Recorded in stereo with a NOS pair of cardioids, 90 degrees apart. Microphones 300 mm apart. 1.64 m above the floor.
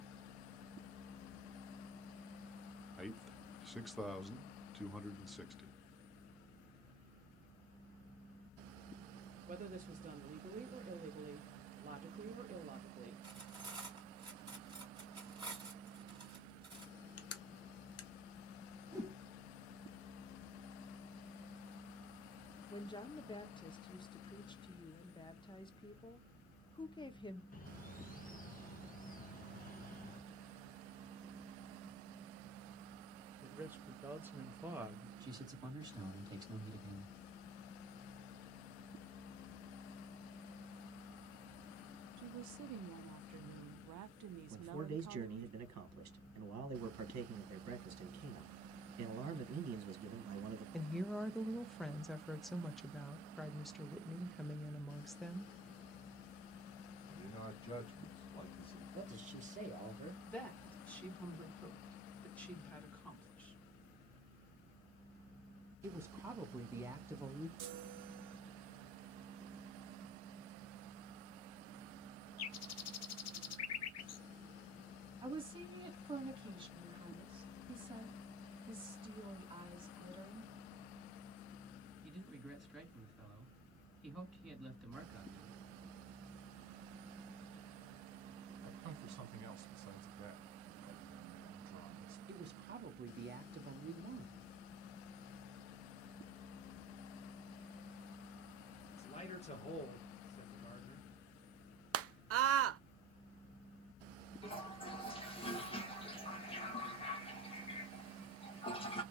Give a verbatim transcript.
Height, six thousand two hundred sixty. Whether this was done legally or illegally, logically or illogically. When John the Baptist used to preach to you and baptize people, who gave him... The rich were Dodson and Fogg. She sits upon her stone and takes no heed of him. She was sitting one afternoon, wrapped in these When four days' journey had been accomplished, and while they were partaking of their breakfast in camp, an alarm of Indians was given by one of the... And here are the little friends I've heard so much about, cried Mister Whitney, coming in amongst them. They're not judgments, like this. What does she say, Oliver? That she humbly hoped that she had accomplished. It was probably the act of a leap. I was seeking it for an occasion, Your Highness, he said, his steely eyes glittering. He didn't regret striking the fellow. He hoped he had left a mark on him. I've come for something else besides that. It was probably the act of only one. It's lighter to hold, said the gardener. Ah!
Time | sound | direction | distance
3.0 | a man speaking | straight ahead | 0.8 m
9.5 | a woman speaking | 25° right | 0.8 m
13.2 | cutlery clinking | 15° right | 2.5 m
17.2 | crushing | 55° left | 0.8 m
18.9 | a whoosh | 10° right | 1.6 m
22.7 | a woman speaking | 15° left | 0.8 m
27.5 | a bird | 30° left | 1.1 m
33.4 | a man speaking | 5° right | 1.1 m
35.2 | a man speaking | 15° right | 2.5 m
42.2 | a woman speaking | 70° right | 0.6 m
44.5 | a man speaking | 60° right | 1.7 m
50.7 | a woman speaking | straight ahead | 0.6 m
57.1 | a man speaking | 20° left | 1.9 m
58.9 | a man speaking | 25° right | 1.6 m
60.3 | a woman speaking | 5° left | 2.0 m
65.8 | a woman speaking | 10° right | 0.9 m
67.6 | a chime | 60° right | 0.9 m
72.4 | a bird | 60° left | 0.7 m
75.2 | a woman speaking | 15° right | 2.5 m
82.0 | a man speaking | straight ahead | 3 m
88.6 | a man speaking | 70° right | 1.4 m
92.3 | a woman speaking | 35° right | 1.1 m
99.0 | a man speaking | 20° left | 1.1 m
101.9 | a scream | 55° right | 0.6 m
104.4 | a toilet flushing | 20° left | 1.2 m